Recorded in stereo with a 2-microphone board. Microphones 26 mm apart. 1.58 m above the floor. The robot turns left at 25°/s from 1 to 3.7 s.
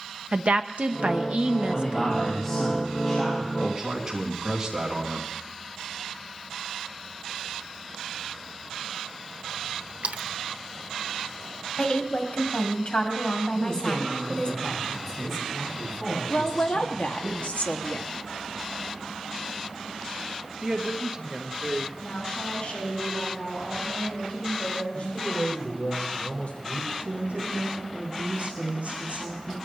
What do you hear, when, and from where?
0.3 s a woman speaking: 55° right (ahead or behind), 0.9 m; by 2.1 s 35° right (ahead or behind), 0.9 m
1.7 s a man speaking: 165° right, 4 m; by 3.5 s 150° left, 4 m
3.5 s a man speaking: 30° right (ahead or behind), 3 m; by 5.3 s 25° right (ahead or behind), 3 m
10.0 s a splash: 75° right (ahead or behind), 0.7 m
11.8 s a woman speaking: 65° left (ahead or behind), 2 m
13.5 s a woman speaking: 25° left (ahead or behind), 8.5 m
16.3 s a woman speaking: 80° left, 1.2 m
20.6 s a woman speaking: 30° right (ahead or behind), 1.8 m
22.0 s a woman speaking: 70° left (ahead or behind), 9.5 m
24.9 s a man speaking: 90° left, 7.5 m
27.0 s a woman speaking: 75° right (ahead or behind), 3 m